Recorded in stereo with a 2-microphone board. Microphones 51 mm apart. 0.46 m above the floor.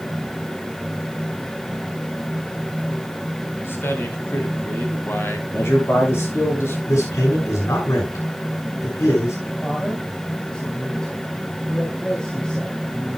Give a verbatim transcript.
Studied critically why measured by the skill, this, this payment is not rent. It is honor.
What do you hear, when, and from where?
3.6 s a man speaking: 50° left (ahead or behind), 3 m
5.5 s a man speaking: 55° left (ahead or behind), 5.5 m
6.9 s a man speaking: 70° left (ahead or behind), 7 m
9.6 s a man speaking: 15° left (ahead or behind), 2.5 m